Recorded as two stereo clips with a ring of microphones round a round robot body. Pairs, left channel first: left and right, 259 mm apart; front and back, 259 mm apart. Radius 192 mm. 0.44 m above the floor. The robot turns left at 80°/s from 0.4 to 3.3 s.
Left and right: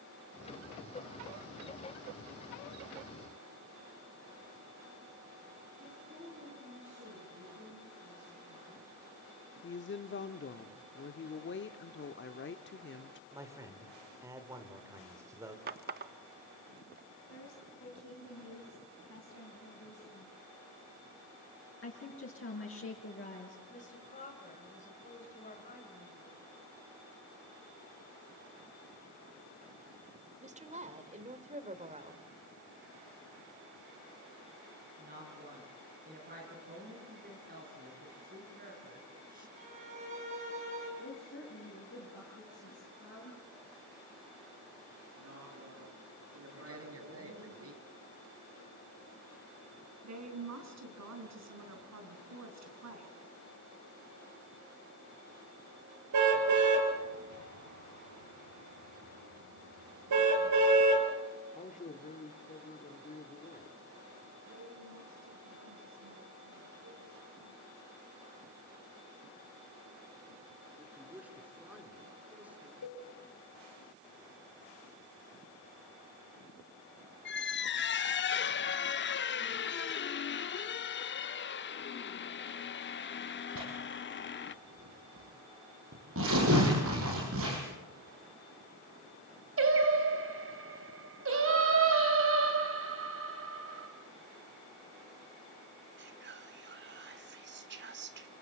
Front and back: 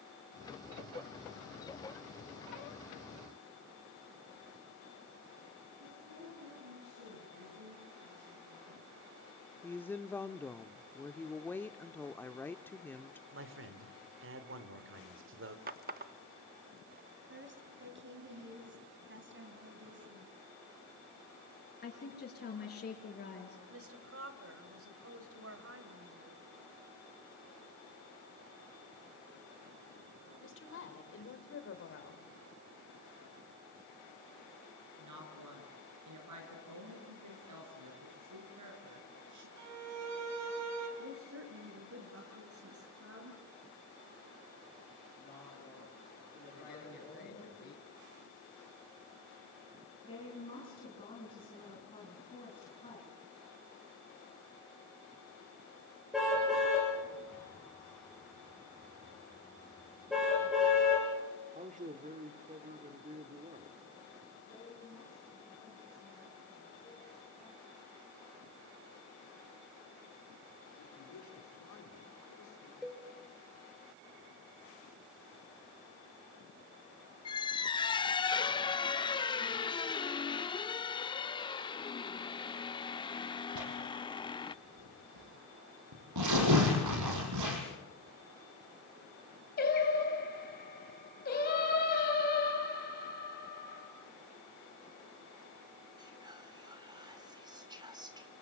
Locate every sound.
5.8 s a woman speaking: 145° right, 9.5 m
9.6 s a woman speaking: 80° left, 0.9 m
13.3 s a man speaking: 165° right, 1.9 m
15.7 s a running tap: 135° right, 0.6 m
17.3 s a woman speaking: 135° left, 4 m
21.8 s a woman speaking: 50° left, 6.5 m
23.7 s a woman speaking: 155° left, 3 m
30.4 s a woman speaking: 30° right, 2 m
35.0 s a woman speaking: 155° right, 6 m
39.6 s a violin: 160° right, 3 m
41.0 s a woman speaking: 150° left, 7 m
45.1 s a woman speaking: 65° right, 9 m
46.5 s a man speaking: 65° right, 5 m
50.0 s a woman speaking: 75° right, 5 m
56.1 s a car horn: 90° right, 4.5 m
61.5 s a man speaking: 135° left, 1.5 m
64.5 s a woman speaking: 85° right, 10 m
70.8 s a man speaking: 5° right, 5.5 m
72.8 s a cowbell: 90° left, 6.5 m
77.2 s a squeak: 70° left, 0.7 m
83.5 s tearing paper: 145° right, 4.5 m
89.6 s singing: 60° right, 3 m
96.0 s whispering: 110° right, 1.7 m